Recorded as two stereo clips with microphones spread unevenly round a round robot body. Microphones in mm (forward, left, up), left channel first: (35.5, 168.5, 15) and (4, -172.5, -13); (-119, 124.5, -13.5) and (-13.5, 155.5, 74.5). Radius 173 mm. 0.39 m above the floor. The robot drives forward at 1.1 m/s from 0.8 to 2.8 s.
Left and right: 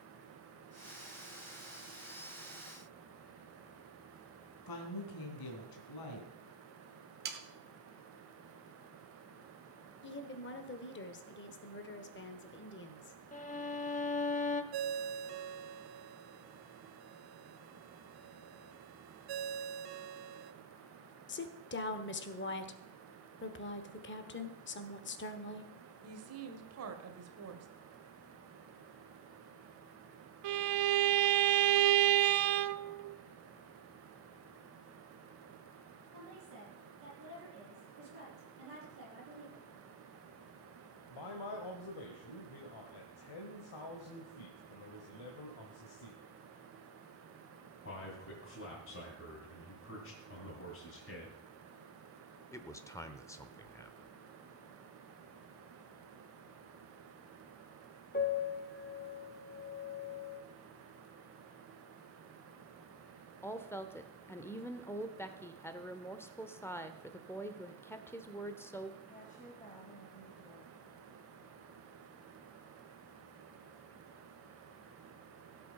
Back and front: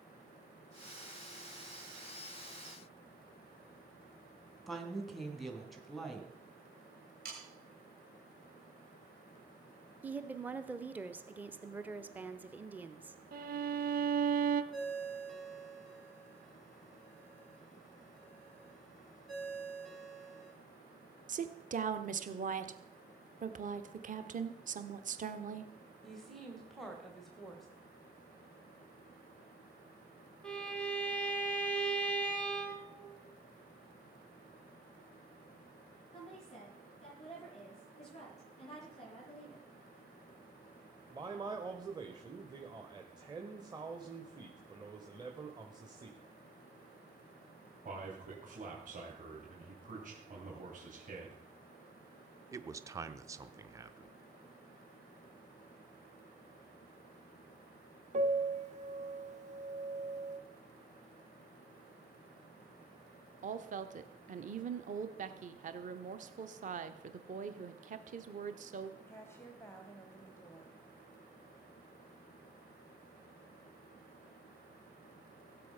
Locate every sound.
4.7 s a woman speaking: 115° left, 3.5 m
7.2 s sawing: 40° right, 2 m
10.0 s a woman speaking: 135° left, 1.0 m
13.3 s a violin: 25° left, 0.8 m
14.7 s a ringtone: 95° right, 0.9 m
21.3 s a woman speaking: 50° left, 1.2 m
26.0 s a woman speaking: 120° right, 1.9 m
30.4 s a violin: 105° right, 0.7 m
36.1 s a woman speaking: 150° right, 10 m
41.1 s a man speaking: 95° left, 1.7 m
47.9 s a man speaking: 30° left, 3 m
52.5 s a man speaking: 165° left, 0.8 m
58.1 s a piano: 60° left, 1.5 m
63.4 s a woman speaking: straight ahead, 0.9 m
69.0 s a woman speaking: 155° left, 1.8 m